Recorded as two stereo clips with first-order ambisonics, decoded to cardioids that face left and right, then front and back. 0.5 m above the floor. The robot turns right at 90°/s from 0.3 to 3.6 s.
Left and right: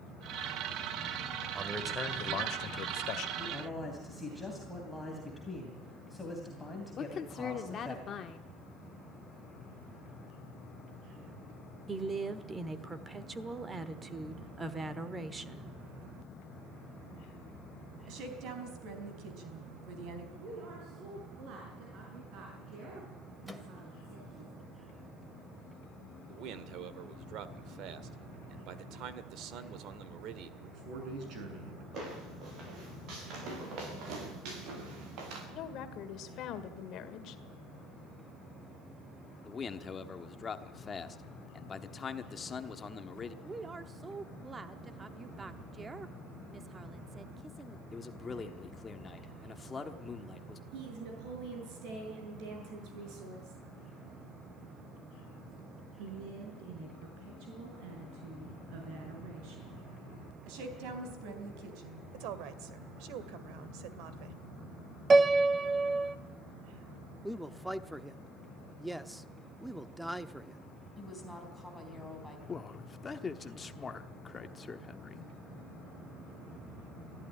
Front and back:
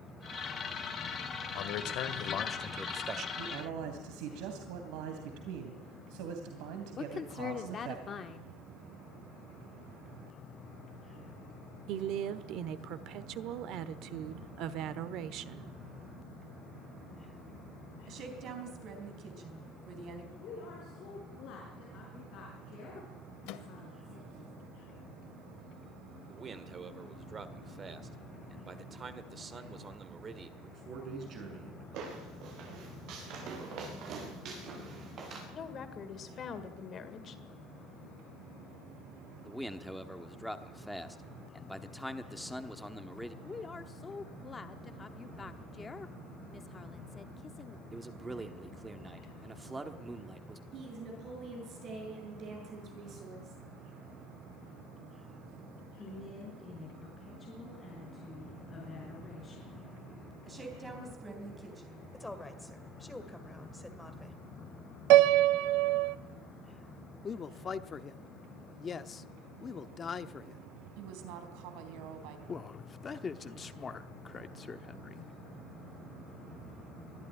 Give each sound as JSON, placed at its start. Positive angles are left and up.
{"t": 1.6, "sound": "a man speaking", "azimuth_deg": -20, "distance_m": 1.9}
{"t": 3.4, "sound": "a man speaking", "azimuth_deg": 155, "distance_m": 2.5}
{"t": 7.0, "sound": "a woman speaking", "azimuth_deg": 50, "distance_m": 1.0}
{"t": 11.9, "sound": "a woman speaking", "azimuth_deg": -160, "distance_m": 1.1}
{"t": 18.1, "sound": "a woman speaking", "azimuth_deg": -130, "distance_m": 4.0}
{"t": 20.4, "sound": "a woman speaking", "azimuth_deg": -45, "distance_m": 5.0}
{"t": 23.5, "sound": "a microwave", "azimuth_deg": -5, "distance_m": 1.7}
{"t": 26.3, "sound": "a man speaking", "azimuth_deg": -115, "distance_m": 1.4}
{"t": 30.6, "sound": "a man speaking", "azimuth_deg": -130, "distance_m": 7.0}
{"t": 31.9, "sound": "footsteps", "azimuth_deg": -145, "distance_m": 9.5}
{"t": 35.5, "sound": "a woman speaking", "azimuth_deg": 55, "distance_m": 2.0}
{"t": 39.5, "sound": "a man speaking", "azimuth_deg": 85, "distance_m": 1.0}
{"t": 43.4, "sound": "a woman speaking", "azimuth_deg": -45, "distance_m": 0.7}
{"t": 47.9, "sound": "a man speaking", "azimuth_deg": 130, "distance_m": 1.2}
{"t": 50.7, "sound": "a woman speaking", "azimuth_deg": -130, "distance_m": 6.5}
{"t": 56.0, "sound": "a woman speaking", "azimuth_deg": -75, "distance_m": 5.5}
{"t": 60.5, "sound": "a woman speaking", "azimuth_deg": -105, "distance_m": 4.0}
{"t": 62.1, "sound": "a woman speaking", "azimuth_deg": -85, "distance_m": 2.0}
{"t": 65.1, "sound": "a piano", "azimuth_deg": -160, "distance_m": 0.6}
{"t": 67.2, "sound": "a man speaking", "azimuth_deg": -5, "distance_m": 0.6}
{"t": 71.0, "sound": "a woman speaking", "azimuth_deg": 180, "distance_m": 3.5}
{"t": 72.5, "sound": "a man speaking", "azimuth_deg": 40, "distance_m": 0.9}